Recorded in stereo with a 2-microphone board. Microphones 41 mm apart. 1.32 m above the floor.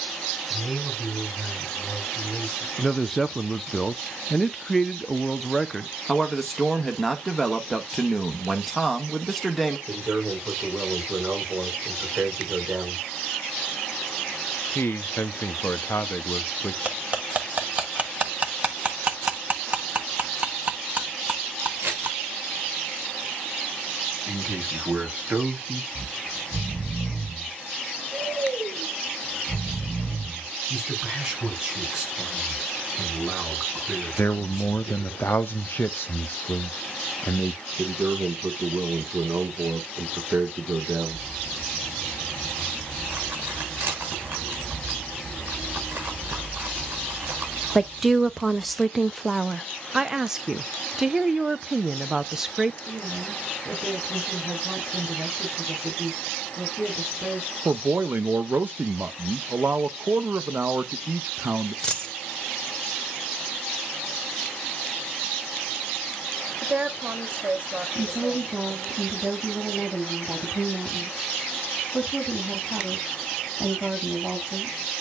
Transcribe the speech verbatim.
The name of the old man was Eraser. Another Zeppelin was built, and it created a world record. However, the storm had not developed up to noon when Tom, with Mister Damon and Durham, put the will into an envelope and prepared to go down. He, sensing for a topic, was quick. In cases where stove heat. Mister Bashwood, she explained, in loud, clear. There were more than a thousand ships in this fleet, and they... And Durham put the will into an envelope and prepared to go down. Like dew upon a sleeping flower. I ask you to hear your opinion about the scrape. For boiling or roasting mutton, allow a quarter of an hour to each pound. Thereupon the slaves left. And so we go into dozy little Neverland by the Green Mountains, where children had a cottage and garden of all fruits.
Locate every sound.
0.5 s a man speaking: 20° right (ahead or behind), 5.5 m
2.8 s a man speaking: 10° left (ahead or behind), 0.8 m
6.1 s a man speaking: centre (ahead or behind), 1.7 m
9.9 s a man speaking: 40° right (ahead or behind), 3.5 m
14.8 s a man speaking: 65° left (ahead or behind), 0.7 m
16.9 s cutlery clinking: 35° right (ahead or behind), 1.5 m
21.8 s scissors: 60° right (ahead or behind), 3.5 m
24.3 s a man speaking: 35° right (ahead or behind), 3 m
25.9 s snoring: 50° right (ahead or behind), 5.5 m
30.7 s a man speaking: 25° right (ahead or behind), 5.5 m
34.2 s a man speaking: 65° left (ahead or behind), 0.7 m
37.8 s a man speaking: 80° right, 1.5 m
41.1 s crumpling: 50° right (ahead or behind), 6 m
47.8 s a woman speaking: centre (ahead or behind), 0.5 m
49.9 s a woman speaking: 10° right (ahead or behind), 0.7 m
52.9 s a woman speaking: 20° right (ahead or behind), 5.5 m
57.6 s a man speaking: 55° right (ahead or behind), 0.8 m
61.8 s a dropped coin: 20° left (ahead or behind), 1.4 m
66.6 s a woman speaking: 35° right (ahead or behind), 2.5 m
68.0 s a woman speaking: 5° right (ahead or behind), 3 m